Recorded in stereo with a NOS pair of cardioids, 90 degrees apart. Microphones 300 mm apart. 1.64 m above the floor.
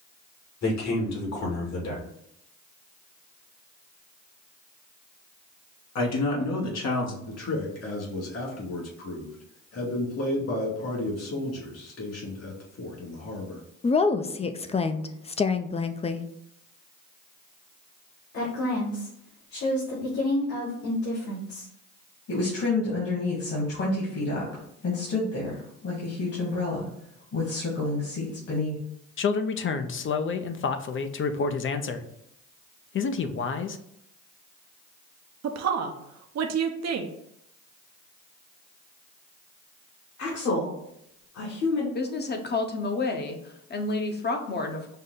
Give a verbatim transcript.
They came to the corner of the deck. I do not know the child's... The trick, as was afterwards proved, had been played by a party of soldiers stationed at the fort in the harbor. Rose, he exclaimed, staring blankly. That glance shows the beginning of indifference. It was trimmed underneath some twenty feet up and stood there like a huge umbrella with circling seats beneath. Children returned slowly and thoughtfully to report his answer. Isn't he wise? Papa, what do you think? Axel, a human... Business had called him away, and Lady Throckmorton, of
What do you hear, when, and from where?
0.6 s a man speaking: 65° left, 2.5 m
6.0 s a man speaking: 60° left, 1.3 m
7.3 s a man speaking: 55° left, 2.5 m
13.8 s a woman speaking: 20° left, 0.5 m
18.3 s a woman speaking: 65° left, 2.5 m
22.3 s a woman speaking: 50° left, 2 m
29.2 s a man speaking: 40° left, 0.7 m
35.4 s a woman speaking: 60° right, 0.8 m
40.2 s a woman speaking: 60° left, 2.5 m
42.0 s a woman speaking: 35° left, 1.0 m